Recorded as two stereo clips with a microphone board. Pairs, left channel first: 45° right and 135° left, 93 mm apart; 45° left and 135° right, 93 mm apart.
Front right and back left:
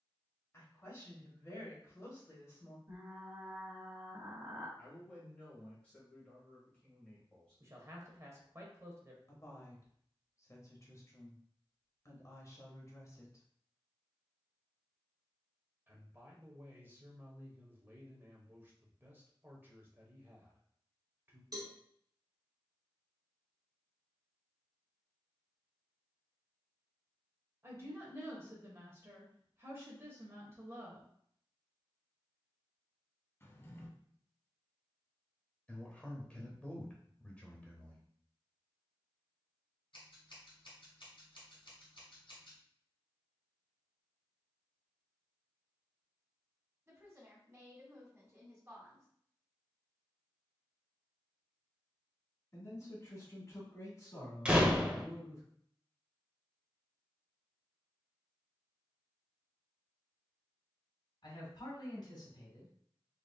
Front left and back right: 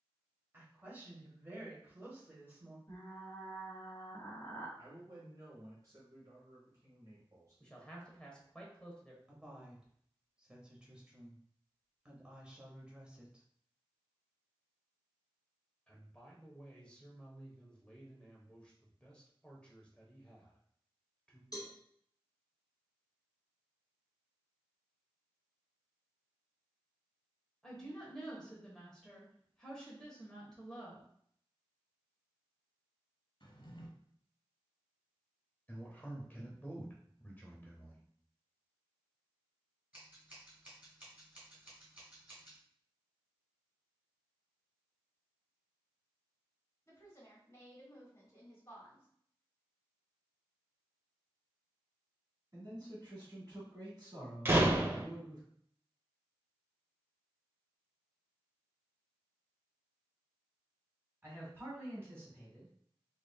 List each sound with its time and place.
0.5 s a woman speaking: 80° right, 1.7 m
2.9 s frying: 85° left, 1.2 m
4.8 s a man speaking: 115° right, 1.5 m
7.6 s a man speaking: 115° left, 1.1 m
9.3 s a woman speaking: 60° right, 1.0 m
15.9 s a man speaking: 105° left, 1.0 m
21.5 s a cowbell: 90° left, 1.0 m
27.6 s a woman speaking: 120° left, 1.2 m
33.4 s a drawer: 20° left, 0.9 m
35.7 s a man speaking: 10° left, 0.9 m
39.9 s scissors: 65° right, 2 m
46.9 s a woman speaking: 90° left, 1.8 m
52.5 s a man speaking: 95° right, 2 m
54.5 s a door slam: 160° right, 0.7 m
61.2 s a man speaking: 75° right, 2.5 m